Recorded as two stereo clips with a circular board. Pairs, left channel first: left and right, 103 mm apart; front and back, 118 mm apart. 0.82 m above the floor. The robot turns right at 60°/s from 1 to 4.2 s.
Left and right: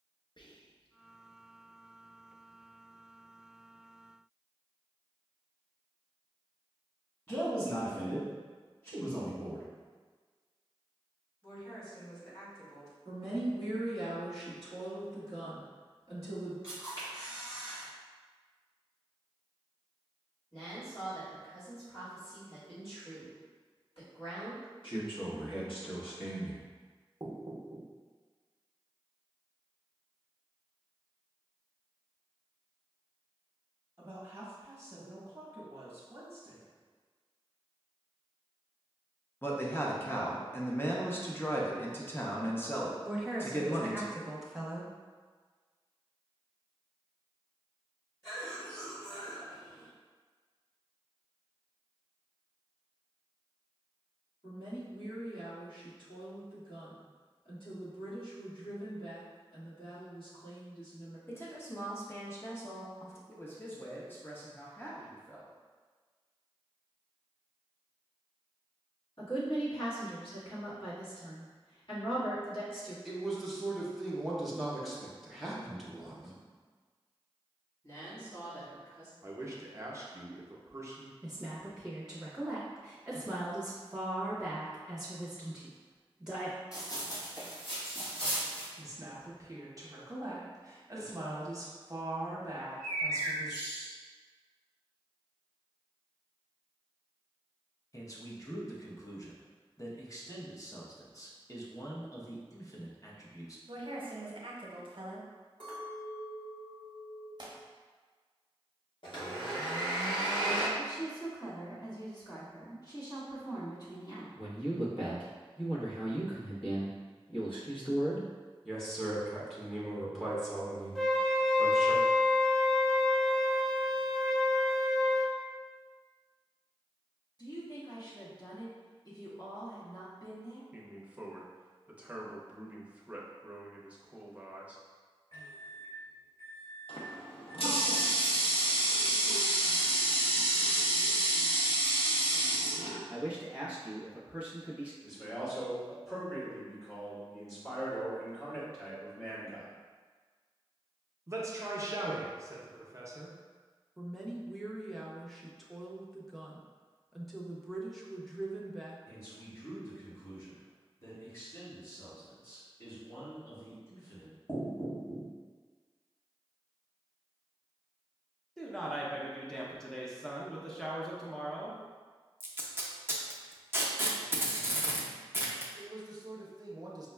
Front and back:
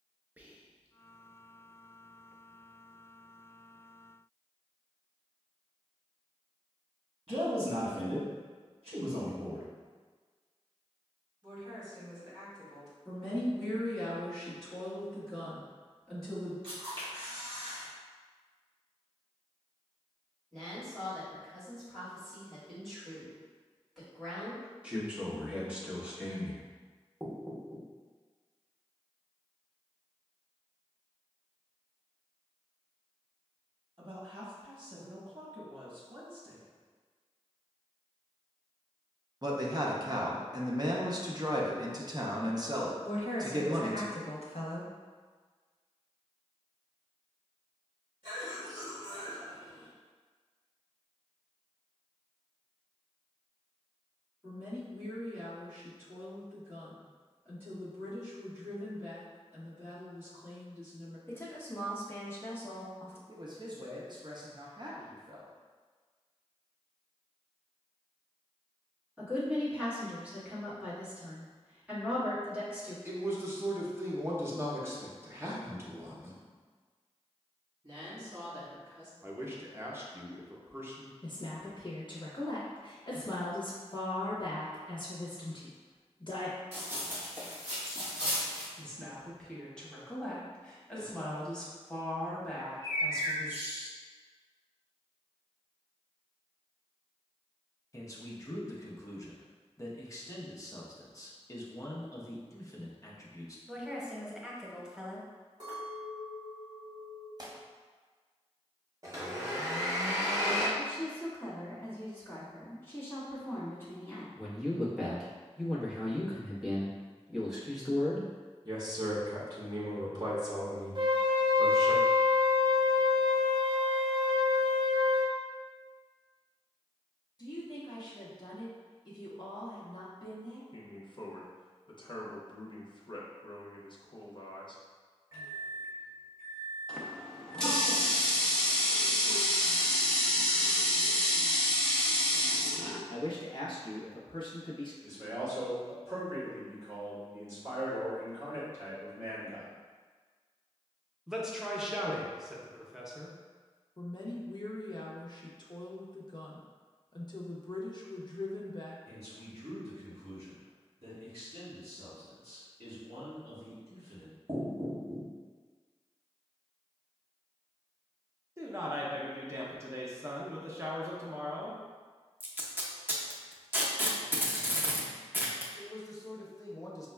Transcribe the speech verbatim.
Joe was not offended. She was only bored. Lord Harrison was inactive. For many weary hours she toiled with the gun until the... Nan saw that her cousin's prophecy had been true. The ground... Chips overhead still standing. About half past seven o'clock it was, Wednesday. But they had a cow, and the man was to drive it into town and sell it Lord Harrison to get money. To... Active old fellow. For many weary hours she toiled with the gun until the British were driven back and the battle was claimed as an American. They took a small Spanish vessel off. It was his way of expressing how happy he felt. A good many passengers had come up by this time, and Robert, the deck steward... It was the sort of thing one does not expect to happen to one. Nan saw that her cousin... I wish to ask you if a person... Miss Mapp appeared to recollect and smiled as far back as her wisdom tooth. Dive... Miss Mapp appeared to recollect and smiled as far back as her wisdom... Hence we drew the conclusion that extended substance is one of the infinite attributes. Lord Harrison was an active old fellow. If she is so clever as you describe her, she shall perform between the acts. When you look back, you wonder how you could have been. You'll excuse the word? Yes, sir, Captain Nemo replied solemnly. I'm sure. If you all had not been there? He leaned forward, the terrible brooding threat growing in his cold eyes. I wish to ask you if a person could be... This may also appropriately be called the inspired or incarnate type of man-god. Let's try shouting, said the professor. For many weary hours she toiled with the gun until the British were driven back. Hence we drew the conclusion that extended substance is one of the infinite. Do not, I beg of you, dampen today's sun with the showers of tomorrow. It was the sort of thing one does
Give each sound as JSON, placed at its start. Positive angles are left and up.
{"t": 0.4, "sound": "whispering", "azimuth_deg": 105, "distance_m": 0.6}
{"t": 7.3, "sound": "a man speaking", "azimuth_deg": 150, "distance_m": 1.3}
{"t": 11.4, "sound": "a woman speaking", "azimuth_deg": 140, "distance_m": 1.5}
{"t": 13.1, "sound": "a woman speaking", "azimuth_deg": 85, "distance_m": 1.9}
{"t": 16.6, "sound": "a camera shutter", "azimuth_deg": 135, "distance_m": 1.9}
{"t": 20.5, "sound": "a woman speaking", "azimuth_deg": 85, "distance_m": 1.7}
{"t": 24.8, "sound": "a man speaking", "azimuth_deg": 100, "distance_m": 1.0}
{"t": 27.2, "sound": "knocking", "azimuth_deg": -110, "distance_m": 0.6}
{"t": 34.0, "sound": "a woman speaking", "azimuth_deg": -150, "distance_m": 0.7}
{"t": 39.4, "sound": "a man speaking", "azimuth_deg": 145, "distance_m": 0.5}
{"t": 43.0, "sound": "a woman speaking", "azimuth_deg": -5, "distance_m": 0.7}
{"t": 48.2, "sound": "a cough", "azimuth_deg": 135, "distance_m": 1.2}
{"t": 54.4, "sound": "a woman speaking", "azimuth_deg": 110, "distance_m": 1.7}
{"t": 61.3, "sound": "a woman speaking", "azimuth_deg": 50, "distance_m": 0.7}
{"t": 63.3, "sound": "a man speaking", "azimuth_deg": 150, "distance_m": 0.5}
{"t": 69.2, "sound": "a woman speaking", "azimuth_deg": 100, "distance_m": 1.4}
{"t": 73.0, "sound": "a man speaking", "azimuth_deg": 180, "distance_m": 0.7}
{"t": 77.8, "sound": "a woman speaking", "azimuth_deg": 135, "distance_m": 1.9}
{"t": 79.2, "sound": "a man speaking", "azimuth_deg": -125, "distance_m": 0.6}
{"t": 81.2, "sound": "a woman speaking", "azimuth_deg": -10, "distance_m": 0.7}
{"t": 86.7, "sound": "running footsteps", "azimuth_deg": 125, "distance_m": 1.0}
{"t": 88.8, "sound": "a woman speaking", "azimuth_deg": -75, "distance_m": 0.9}
{"t": 92.6, "sound": "a bird", "azimuth_deg": 110, "distance_m": 0.8}
{"t": 97.9, "sound": "a man speaking", "azimuth_deg": 50, "distance_m": 0.7}
{"t": 103.7, "sound": "a woman speaking", "azimuth_deg": -95, "distance_m": 0.7}
{"t": 105.6, "sound": "a clink", "azimuth_deg": 130, "distance_m": 1.4}
{"t": 107.4, "sound": "tearing paper", "azimuth_deg": -130, "distance_m": 0.6}
{"t": 109.0, "sound": "a blender", "azimuth_deg": 120, "distance_m": 1.0}
{"t": 110.8, "sound": "a woman speaking", "azimuth_deg": 65, "distance_m": 1.1}
{"t": 114.4, "sound": "a man speaking", "azimuth_deg": 90, "distance_m": 1.0}
{"t": 118.7, "sound": "a man speaking", "azimuth_deg": 180, "distance_m": 0.7}
{"t": 121.0, "sound": "a flute", "azimuth_deg": 180, "distance_m": 0.5}
{"t": 127.4, "sound": "a woman speaking", "azimuth_deg": 45, "distance_m": 0.8}
{"t": 130.7, "sound": "a man speaking", "azimuth_deg": -15, "distance_m": 0.6}
{"t": 135.3, "sound": "a microwave", "azimuth_deg": 125, "distance_m": 1.9}
{"t": 136.9, "sound": "a running tap", "azimuth_deg": 80, "distance_m": 0.5}
{"t": 143.1, "sound": "a man speaking", "azimuth_deg": -20, "distance_m": 0.9}
{"t": 145.0, "sound": "a man speaking", "azimuth_deg": 130, "distance_m": 1.2}
{"t": 151.3, "sound": "a man speaking", "azimuth_deg": -95, "distance_m": 0.5}
{"t": 154.0, "sound": "a woman speaking", "azimuth_deg": 0, "distance_m": 0.6}
{"t": 159.1, "sound": "a man speaking", "azimuth_deg": 140, "distance_m": 1.9}
{"t": 164.5, "sound": "knocking", "azimuth_deg": 150, "distance_m": 1.2}
{"t": 168.6, "sound": "a man speaking", "azimuth_deg": 170, "distance_m": 0.5}
{"t": 172.4, "sound": "tape being pulled", "azimuth_deg": -125, "distance_m": 0.5}
{"t": 175.7, "sound": "a man speaking", "azimuth_deg": -50, "distance_m": 0.6}